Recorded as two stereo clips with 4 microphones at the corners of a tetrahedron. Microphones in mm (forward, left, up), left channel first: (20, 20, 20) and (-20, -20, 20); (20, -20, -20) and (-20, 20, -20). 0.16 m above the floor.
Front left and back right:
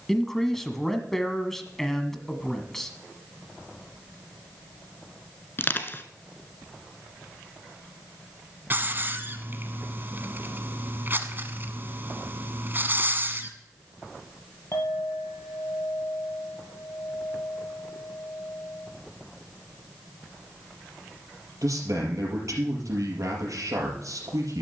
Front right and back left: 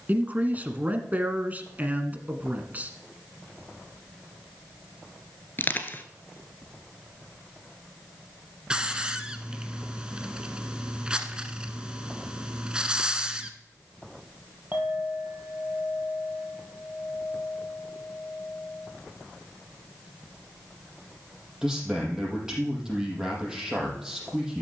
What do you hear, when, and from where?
0.1 s a man speaking: 125° left, 1.4 m
5.6 s crushing: straight ahead, 0.9 m
8.7 s a hiss: 160° right, 1.0 m
14.7 s a clink: 80° left, 3 m
21.6 s a man speaking: 145° right, 4.5 m